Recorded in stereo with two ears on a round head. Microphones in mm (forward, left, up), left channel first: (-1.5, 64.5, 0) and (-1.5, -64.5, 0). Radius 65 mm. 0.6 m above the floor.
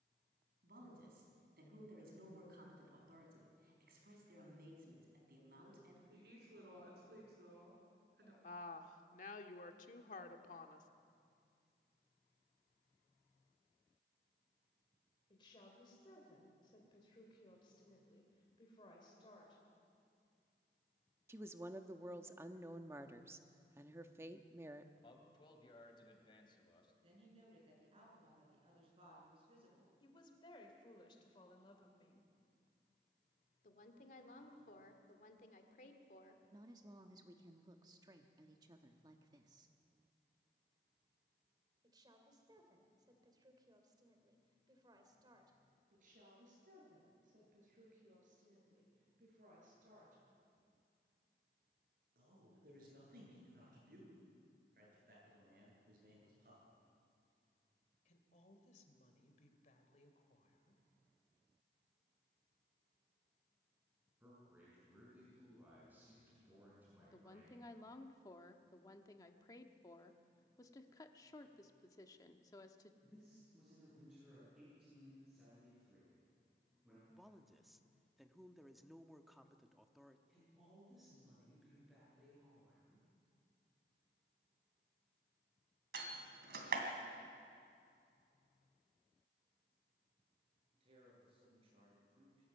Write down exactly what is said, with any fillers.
Volunteers, and who there is no more competent authority, express their amazement at the amount and He eats little and sleeps little. And ah, now you are too hard upon us. "It shall be so, then," said Petruchio obstinately, "before I start." She was one of the world's unknown martyrs, and her fate merit. About twelve yards in advance of us. Then he noted that half of one of the other's body was visible. "He was very foolish to fall in love with me." "The one thing I longed for, the one thing I prayed for." "Not as long as we can look straight at each other like this." "It shall be so, then," said Petruchio obstinately, "before I start." "It shall be so, then," said Petruchio obstinately, "before I start." "Oh, there is nothing he cannot do," cried the fat little man, whose name was Puff. "Can all this money be badly acquired?" Her great weirdly blue eyes seemed to bore into my brain. "The one thing I longed for, the one thing I prayed for, was to cut short this position so as to..." This was in the winter of eighteen seventy-three, when Voluntas, than whom there is no more competent authority. "Can all this money be badly acquired?" Tear up a certain charred fruit,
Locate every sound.
0.6 s a woman speaking: 75° right (ahead or behind), 6 m
6.1 s a woman speaking: 80° right, 7.5 m
8.4 s a woman speaking: 55° left (ahead or behind), 1.3 m
15.3 s a woman speaking: 35° left (ahead or behind), 2.5 m
21.3 s a woman speaking: 20° right (ahead or behind), 0.8 m
25.0 s a man speaking: 35° left (ahead or behind), 3 m
27.0 s a woman speaking: 40° right (ahead or behind), 6.5 m
30.0 s a woman speaking: 35° left (ahead or behind), 2.5 m
33.6 s a woman speaking: 55° left (ahead or behind), 1.9 m
36.5 s a woman speaking: 25° right (ahead or behind), 1.0 m
41.8 s a woman speaking: 30° right (ahead or behind), 2.5 m
45.9 s a woman speaking: 60° right (ahead or behind), 8.5 m
52.1 s a man speaking: 70° right (ahead or behind), 9.5 m
58.0 s a woman speaking: 50° left (ahead or behind), 2.5 m
64.2 s a man speaking: 15° right (ahead or behind), 7 m
67.1 s a woman speaking: 25° left (ahead or behind), 1.2 m
73.0 s a man speaking: 10° right (ahead or behind), 9 m
77.1 s a woman speaking: centre (ahead or behind), 0.9 m
80.3 s a woman speaking: 5° right (ahead or behind), 8.5 m
85.9 s a door slam: 80° right, 2.5 m
90.8 s a man speaking: 40° right (ahead or behind), 8.5 m